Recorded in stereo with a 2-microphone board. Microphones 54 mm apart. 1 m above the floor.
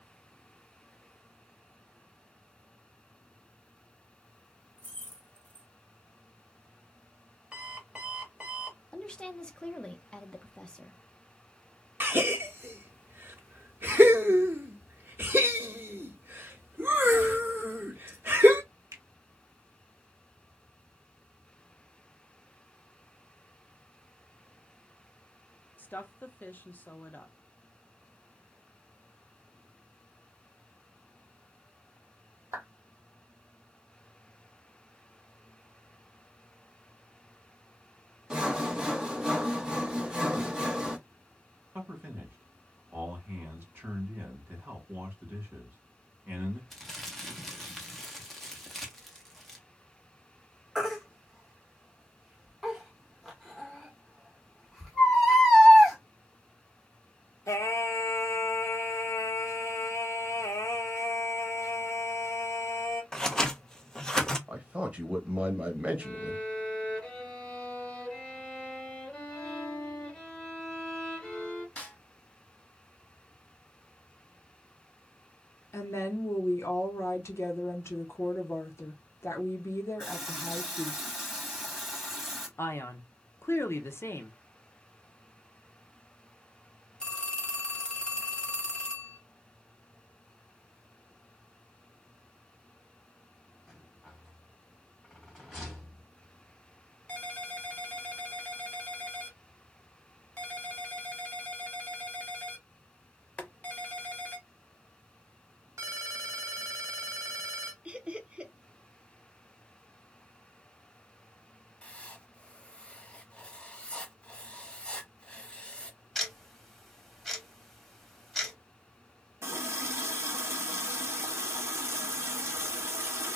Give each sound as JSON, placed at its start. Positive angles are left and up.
{"t": 4.8, "sound": "keys jangling", "side_deg": 30, "distance_m": 1.0}
{"t": 7.5, "sound": "an alarm clock", "side_deg": -20, "distance_m": 1.1}
{"t": 8.9, "sound": "a woman speaking", "side_deg": 15, "distance_m": 0.6}
{"t": 12.0, "sound": "a gasp", "side_deg": -45, "distance_m": 0.9}
{"t": 18.9, "sound": "a finger snap", "side_deg": -80, "distance_m": 0.5}
{"t": 25.8, "sound": "a woman speaking", "side_deg": 35, "distance_m": 0.7}
{"t": 32.5, "sound": "a clap", "side_deg": -55, "distance_m": 1.0}
{"t": 38.3, "sound": "sawing", "side_deg": -15, "distance_m": 0.7}
{"t": 41.8, "sound": "a man speaking", "side_deg": -35, "distance_m": 1.4}
{"t": 46.7, "sound": "crumpling", "side_deg": 5, "distance_m": 0.8}
{"t": 50.8, "sound": "a baby crying", "side_deg": 0, "distance_m": 1.0}
{"t": 57.5, "sound": "singing", "side_deg": 75, "distance_m": 0.6}
{"t": 63.1, "sound": "scissors", "side_deg": 10, "distance_m": 0.5}
{"t": 64.5, "sound": "a man speaking", "side_deg": -25, "distance_m": 1.0}
{"t": 66.0, "sound": "a violin", "side_deg": 15, "distance_m": 0.7}
{"t": 71.8, "sound": "a snare drum", "side_deg": 30, "distance_m": 1.1}
{"t": 75.7, "sound": "a woman speaking", "side_deg": 60, "distance_m": 0.7}
{"t": 80.0, "sound": "a running tap", "side_deg": -5, "distance_m": 1.2}
{"t": 82.6, "sound": "a man speaking", "side_deg": 55, "distance_m": 0.6}
{"t": 87.0, "sound": "a phone ringing", "side_deg": 15, "distance_m": 0.8}
{"t": 93.7, "sound": "a rattle", "side_deg": 0, "distance_m": 1.3}
{"t": 97.1, "sound": "a ringtone", "side_deg": 30, "distance_m": 0.8}
{"t": 103.4, "sound": "boiling", "side_deg": 25, "distance_m": 0.5}
{"t": 105.8, "sound": "a ringtone", "side_deg": -65, "distance_m": 1.0}
{"t": 107.8, "sound": "laughter", "side_deg": -25, "distance_m": 0.6}
{"t": 111.8, "sound": "writing", "side_deg": 25, "distance_m": 0.6}
{"t": 116.2, "sound": "ticking", "side_deg": 5, "distance_m": 0.7}
{"t": 119.4, "sound": "a running tap", "side_deg": -55, "distance_m": 0.6}